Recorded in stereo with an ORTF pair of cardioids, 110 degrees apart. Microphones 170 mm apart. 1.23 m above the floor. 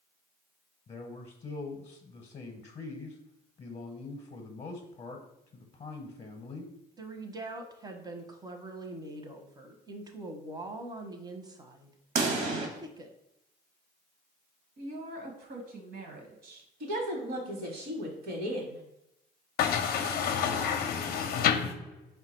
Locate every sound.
0.9 s a man speaking: 35° left, 0.8 m
7.0 s a woman speaking: 25° right, 0.8 m
12.2 s a pop: 45° right, 0.9 m
14.8 s a woman speaking: 65° right, 1.4 m
16.8 s a woman speaking: 60° right, 1.2 m
19.6 s a sliding door: 65° left, 0.5 m